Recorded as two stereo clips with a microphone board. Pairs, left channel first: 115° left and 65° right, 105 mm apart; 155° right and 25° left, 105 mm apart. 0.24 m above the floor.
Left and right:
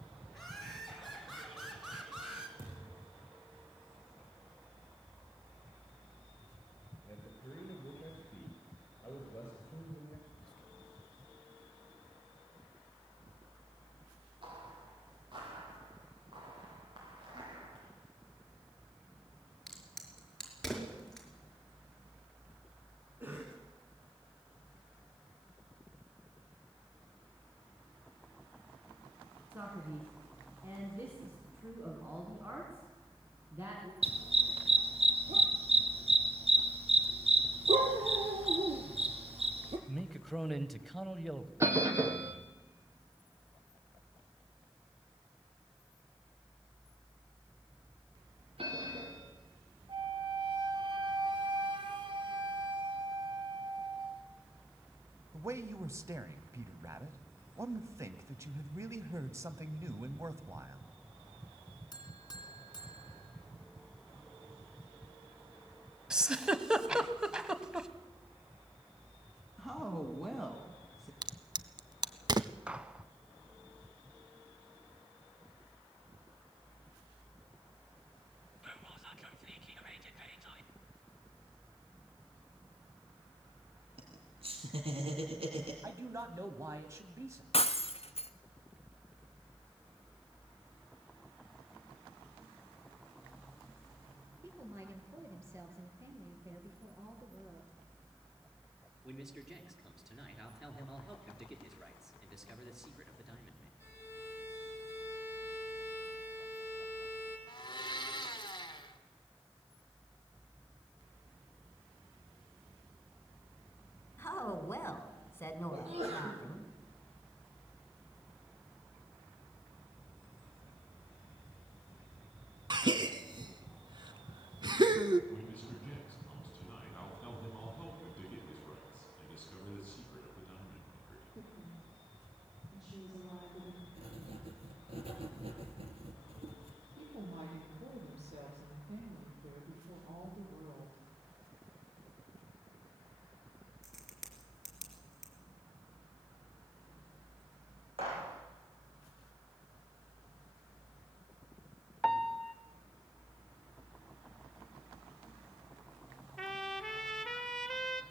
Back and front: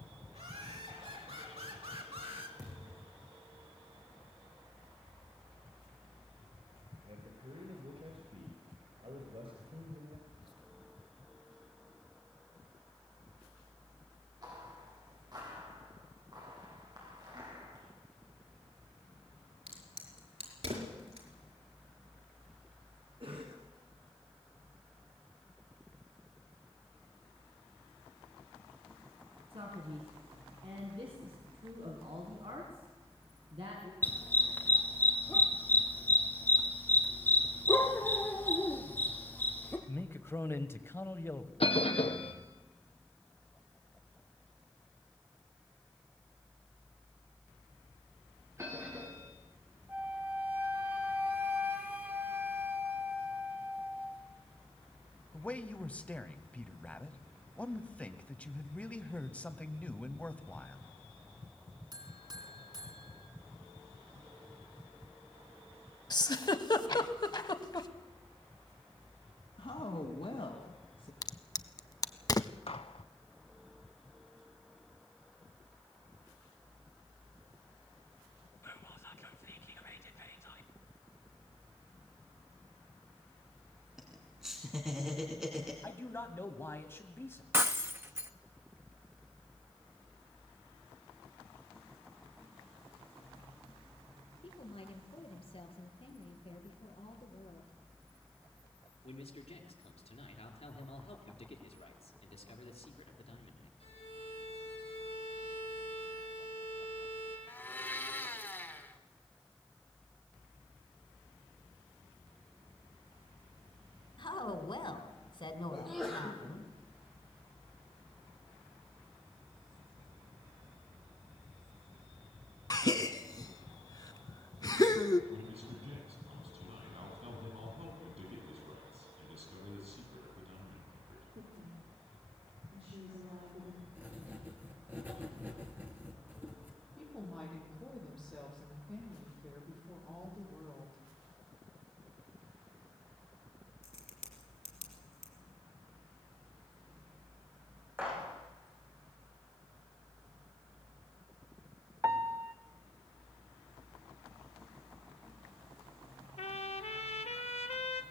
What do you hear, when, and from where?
0.3 s laughter: 25° left, 5 m; by 2.5 s 15° left, 2.5 m
2.6 s a thud: 30° right, 8 m
7.0 s a man speaking: 45° left, 3.5 m
10.3 s whispering: 165° right, 2.5 m
14.4 s footsteps: 30° right, 7.5 m; by 17.9 s 25° right, 10.5 m
19.7 s a crack: 25° left, 4.5 m
23.2 s a cough: straight ahead, 2.5 m
29.5 s a man speaking: straight ahead, 3.5 m
34.0 s a dog barking: 85° right, 2.5 m
39.9 s a man speaking: 160° right, 1.1 m
41.6 s a bell: 130° right, 2 m
48.6 s a bell: 40° right, 8.5 m
49.9 s a flute: 45° right, 2.5 m
55.3 s a man speaking: 90° right, 1.2 m
61.9 s a buzzer: 65° left, 2.5 m
66.1 s a giggle: 145° right, 1.1 m
69.6 s a woman speaking: 155° right, 2 m
71.2 s a crack: 105° right, 0.6 m
72.7 s a gunshot: 145° right, 0.9 m
78.6 s whispering: 150° right, 1.6 m
84.0 s laughter: 60° right, 2 m
85.8 s a man speaking: 105° right, 1.6 m
87.5 s breaking glass: 90° left, 1.0 m
94.4 s a woman speaking: 130° right, 4 m
99.0 s a man speaking: 155° right, 4 m
103.8 s a violin: 130° right, 6 m
107.5 s a blender: 135° left, 1.5 m
114.2 s a woman speaking: 175° left, 2 m
115.7 s a sneeze: 65° right, 6.5 m
122.7 s a gasp: 105° right, 1.2 m
125.3 s a man speaking: 35° left, 9 m
131.3 s a woman speaking: 20° left, 8 m
133.9 s writing: 50° right, 3 m
137.0 s a woman speaking: 70° right, 8 m
143.8 s a crack: 155° right, 2.5 m
148.0 s a gunshot: 50° right, 8.5 m
152.0 s a piano: 35° left, 1.3 m
156.4 s a trumpet: 160° right, 1.2 m